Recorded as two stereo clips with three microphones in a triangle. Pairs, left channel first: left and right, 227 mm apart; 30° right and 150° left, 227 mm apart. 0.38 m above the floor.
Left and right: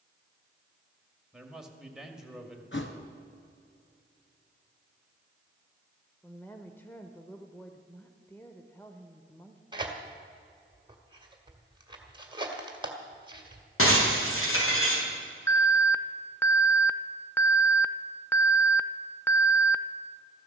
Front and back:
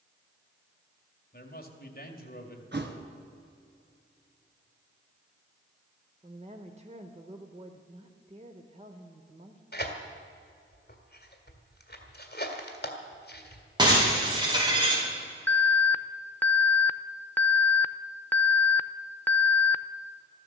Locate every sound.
1.3 s a man speaking: straight ahead, 1.9 m
2.7 s a thud: 115° left, 1.2 m
6.2 s a woman speaking: 160° left, 0.9 m
9.7 s tearing paper: 30° right, 1.8 m
13.8 s breaking glass: 80° left, 5.5 m
15.5 s an alarm: 35° left, 0.5 m